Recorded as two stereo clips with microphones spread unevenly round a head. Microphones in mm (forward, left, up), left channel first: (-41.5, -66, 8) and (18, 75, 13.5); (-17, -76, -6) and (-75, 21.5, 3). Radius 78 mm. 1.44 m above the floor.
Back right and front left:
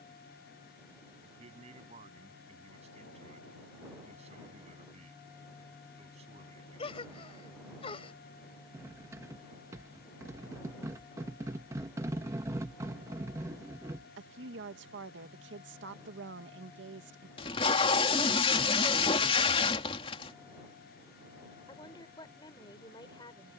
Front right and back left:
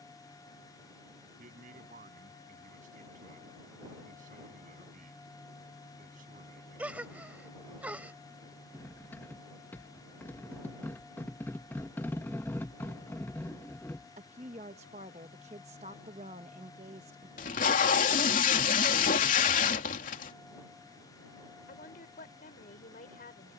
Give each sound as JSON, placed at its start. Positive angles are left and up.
{"t": 1.4, "sound": "a man speaking", "azimuth_deg": 115}
{"t": 6.8, "sound": "a gasp", "azimuth_deg": -165}
{"t": 8.7, "sound": "cutlery clinking", "azimuth_deg": 10}
{"t": 14.2, "sound": "a woman speaking", "azimuth_deg": 70}
{"t": 17.4, "sound": "tape being pulled", "azimuth_deg": -55}
{"t": 21.7, "sound": "a woman speaking", "azimuth_deg": -45}